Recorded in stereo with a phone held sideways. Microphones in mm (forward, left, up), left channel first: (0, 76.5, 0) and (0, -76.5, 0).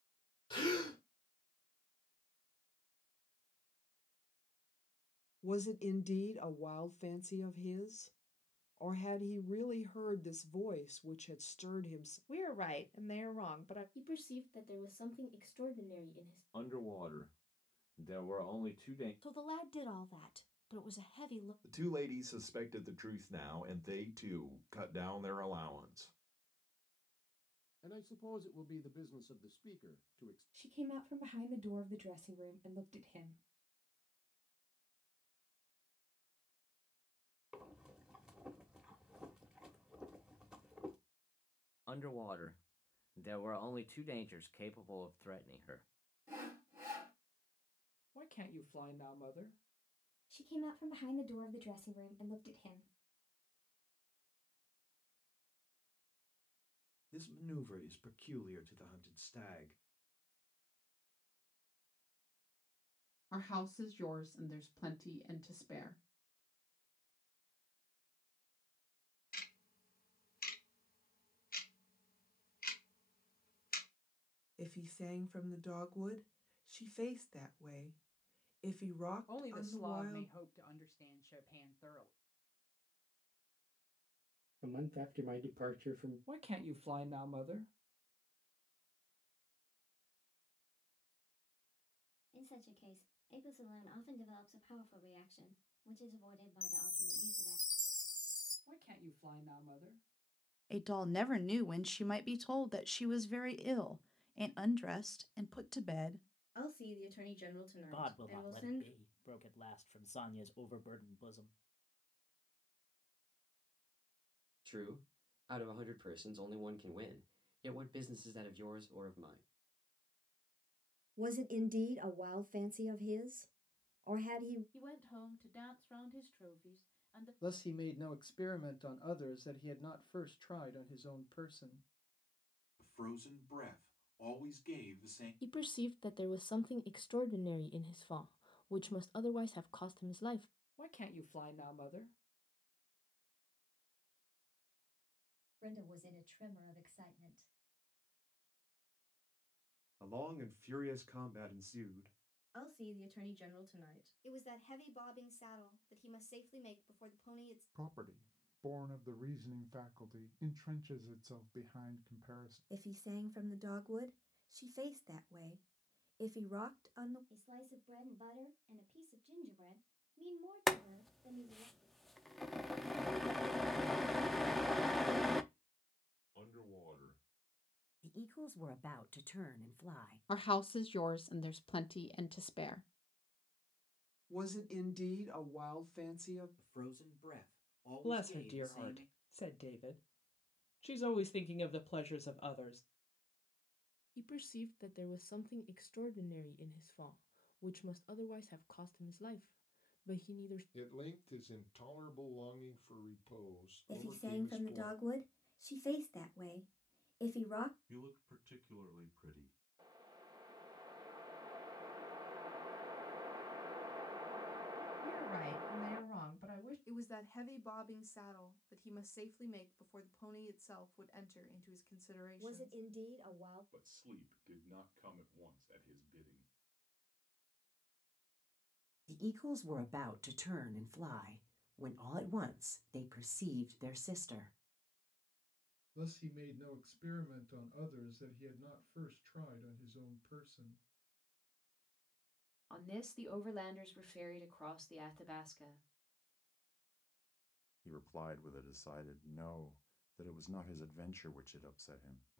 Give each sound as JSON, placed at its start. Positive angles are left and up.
{"t": 0.5, "sound": "a gasp", "side_deg": 30, "distance_m": 1.9}
{"t": 5.4, "sound": "a woman speaking", "side_deg": 45, "distance_m": 0.7}
{"t": 12.3, "sound": "a woman speaking", "side_deg": 45, "distance_m": 0.7}
{"t": 13.9, "sound": "a woman speaking", "side_deg": 65, "distance_m": 2.0}
{"t": 16.5, "sound": "a man speaking", "side_deg": 30, "distance_m": 0.7}
{"t": 19.2, "sound": "a woman speaking", "side_deg": 35, "distance_m": 0.8}
{"t": 21.6, "sound": "a man speaking", "side_deg": -20, "distance_m": 1.0}
{"t": 27.8, "sound": "a man speaking", "side_deg": 25, "distance_m": 0.7}
{"t": 30.5, "sound": "a woman speaking", "side_deg": -50, "distance_m": 1.0}
{"t": 37.5, "sound": "breathing", "side_deg": -5, "distance_m": 1.2}
{"t": 41.9, "sound": "a man speaking", "side_deg": 15, "distance_m": 0.6}
{"t": 46.3, "sound": "sawing", "side_deg": -15, "distance_m": 3.0}
{"t": 48.1, "sound": "a man speaking", "side_deg": 55, "distance_m": 0.9}
{"t": 50.3, "sound": "a woman speaking", "side_deg": 35, "distance_m": 1.6}
{"t": 57.1, "sound": "a man speaking", "side_deg": 10, "distance_m": 1.2}
{"t": 63.3, "sound": "a woman speaking", "side_deg": 20, "distance_m": 1.2}
{"t": 69.3, "sound": "ticking", "side_deg": 70, "distance_m": 0.9}
{"t": 74.6, "sound": "a woman speaking", "side_deg": 5, "distance_m": 1.2}
{"t": 79.3, "sound": "a woman speaking", "side_deg": 20, "distance_m": 0.8}
{"t": 84.6, "sound": "a man speaking", "side_deg": -75, "distance_m": 1.1}
{"t": 86.3, "sound": "a man speaking", "side_deg": -40, "distance_m": 0.8}
{"t": 92.3, "sound": "a woman speaking", "side_deg": 40, "distance_m": 1.9}
{"t": 96.6, "sound": "a chime", "side_deg": 30, "distance_m": 2.5}
{"t": 98.7, "sound": "a man speaking", "side_deg": -75, "distance_m": 2.5}
{"t": 100.7, "sound": "a woman speaking", "side_deg": 0, "distance_m": 0.6}
{"t": 106.5, "sound": "a woman speaking", "side_deg": 75, "distance_m": 1.9}
{"t": 107.9, "sound": "a man speaking", "side_deg": 45, "distance_m": 0.7}
{"t": 114.7, "sound": "a man speaking", "side_deg": -30, "distance_m": 1.3}
{"t": 121.2, "sound": "a woman speaking", "side_deg": -60, "distance_m": 0.8}
{"t": 124.7, "sound": "a woman speaking", "side_deg": 10, "distance_m": 1.9}
{"t": 127.4, "sound": "a man speaking", "side_deg": 30, "distance_m": 0.9}
{"t": 132.8, "sound": "a man speaking", "side_deg": 75, "distance_m": 2.5}
{"t": 135.4, "sound": "a woman speaking", "side_deg": 30, "distance_m": 0.6}
{"t": 140.8, "sound": "a man speaking", "side_deg": 55, "distance_m": 0.8}
{"t": 145.6, "sound": "a woman speaking", "side_deg": -55, "distance_m": 2.5}
{"t": 150.0, "sound": "a man speaking", "side_deg": -15, "distance_m": 1.4}
{"t": 152.5, "sound": "a woman speaking", "side_deg": 0, "distance_m": 2.5}
{"t": 154.2, "sound": "a woman speaking", "side_deg": 45, "distance_m": 1.5}
{"t": 157.8, "sound": "a man speaking", "side_deg": -25, "distance_m": 0.6}
{"t": 162.7, "sound": "a woman speaking", "side_deg": -20, "distance_m": 0.7}
{"t": 167.3, "sound": "a woman speaking", "side_deg": -40, "distance_m": 1.5}
{"t": 170.7, "sound": "boiling", "side_deg": 0, "distance_m": 0.5}
{"t": 176.3, "sound": "a man speaking", "side_deg": 75, "distance_m": 2.5}
{"t": 178.0, "sound": "a woman speaking", "side_deg": 10, "distance_m": 0.6}
{"t": 180.3, "sound": "a woman speaking", "side_deg": 35, "distance_m": 0.6}
{"t": 184.3, "sound": "a woman speaking", "side_deg": 5, "distance_m": 1.5}
{"t": 186.6, "sound": "a man speaking", "side_deg": 60, "distance_m": 1.4}
{"t": 188.0, "sound": "a woman speaking", "side_deg": 40, "distance_m": 0.8}
{"t": 194.2, "sound": "a woman speaking", "side_deg": 70, "distance_m": 0.6}
{"t": 200.7, "sound": "a man speaking", "side_deg": 40, "distance_m": 1.1}
{"t": 203.9, "sound": "a woman speaking", "side_deg": 20, "distance_m": 1.3}
{"t": 207.9, "sound": "a man speaking", "side_deg": -15, "distance_m": 3.5}
{"t": 209.8, "sound": "a whoosh", "side_deg": -25, "distance_m": 1.0}
{"t": 215.0, "sound": "a woman speaking", "side_deg": 80, "distance_m": 3.0}
{"t": 216.9, "sound": "a woman speaking", "side_deg": 15, "distance_m": 1.1}
{"t": 222.4, "sound": "a woman speaking", "side_deg": -40, "distance_m": 1.1}
{"t": 223.7, "sound": "a man speaking", "side_deg": -60, "distance_m": 2.0}
{"t": 229.1, "sound": "a woman speaking", "side_deg": -20, "distance_m": 1.1}
{"t": 235.9, "sound": "a man speaking", "side_deg": -75, "distance_m": 3.0}
{"t": 242.7, "sound": "a woman speaking", "side_deg": 5, "distance_m": 1.7}
{"t": 247.8, "sound": "a man speaking", "side_deg": 15, "distance_m": 0.6}